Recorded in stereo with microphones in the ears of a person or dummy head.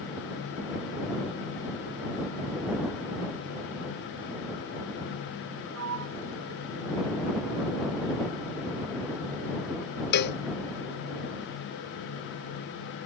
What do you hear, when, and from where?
5.7 s a sliding door: 80° right
10.1 s a cowbell: 55° left (ahead or behind)